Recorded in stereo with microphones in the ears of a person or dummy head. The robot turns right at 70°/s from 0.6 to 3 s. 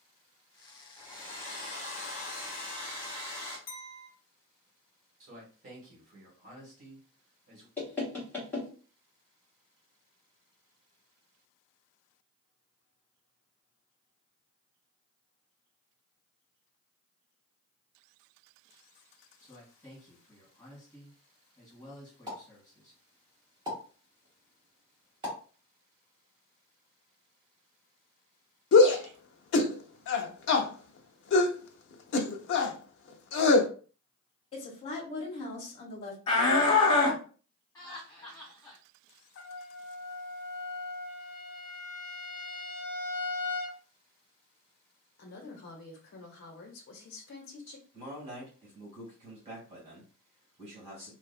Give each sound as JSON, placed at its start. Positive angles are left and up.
{"t": 1.0, "sound": "a hair dryer", "azimuth_deg": 15, "distance_m": 1.2}
{"t": 3.7, "sound": "a clink", "side_deg": 35, "distance_m": 1.3}
{"t": 5.2, "sound": "a man speaking", "side_deg": -50, "distance_m": 1.2}
{"t": 7.8, "sound": "knocking", "side_deg": 10, "distance_m": 1.3}
{"t": 19.4, "sound": "a man speaking", "side_deg": 10, "distance_m": 2.0}
{"t": 22.3, "sound": "a pop", "side_deg": -25, "distance_m": 1.2}
{"t": 28.7, "sound": "a shout", "side_deg": 65, "distance_m": 0.6}
{"t": 34.5, "sound": "a woman speaking", "side_deg": 30, "distance_m": 1.3}
{"t": 36.3, "sound": "a shout", "side_deg": 30, "distance_m": 1.1}
{"t": 37.8, "sound": "laughter", "side_deg": 15, "distance_m": 1.8}
{"t": 39.4, "sound": "a trumpet", "side_deg": 75, "distance_m": 0.7}
{"t": 45.2, "sound": "a woman speaking", "side_deg": 65, "distance_m": 1.0}
{"t": 47.9, "sound": "a man speaking", "side_deg": -35, "distance_m": 1.8}